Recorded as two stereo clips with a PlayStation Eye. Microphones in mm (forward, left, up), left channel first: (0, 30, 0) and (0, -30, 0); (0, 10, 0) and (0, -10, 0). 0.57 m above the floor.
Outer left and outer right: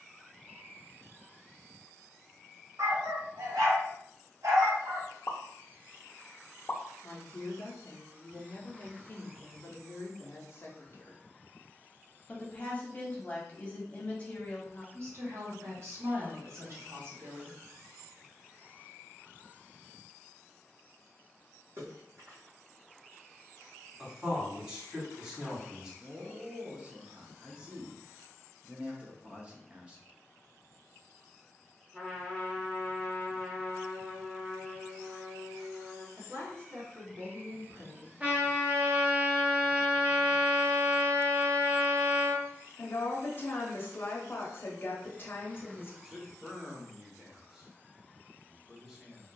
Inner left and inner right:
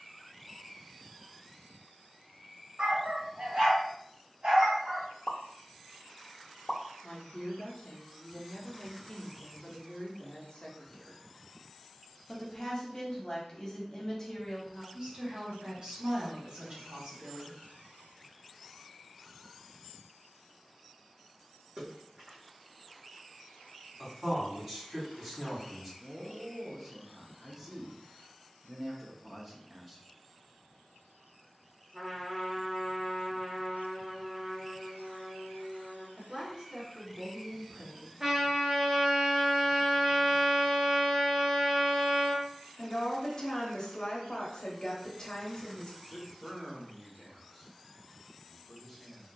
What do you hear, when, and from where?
2.8 s a dog barking: 70° right (ahead or behind), 1.1 m; by 5.0 s 55° right (ahead or behind), 1.5 m
5.3 s a pop: 40° left (ahead or behind), 0.5 m
7.0 s a woman speaking: 40° left (ahead or behind), 0.7 m
12.3 s a woman speaking: 25° left (ahead or behind), 0.9 m
14.9 s a woman speaking: 50° right (ahead or behind), 1.2 m
21.8 s a splash: 55° right (ahead or behind), 1.5 m
24.0 s a man speaking: 15° right (ahead or behind), 1.6 m
26.0 s a man speaking: 20° right (ahead or behind), 0.7 m
31.9 s a trumpet: 5° left (ahead or behind), 1.2 m
36.2 s a woman speaking: 50° right (ahead or behind), 1.8 m
38.2 s a trumpet: 25° right (ahead or behind), 0.9 m
42.8 s a woman speaking: 35° left (ahead or behind), 0.8 m
46.0 s a man speaking: 10° right (ahead or behind), 1.0 m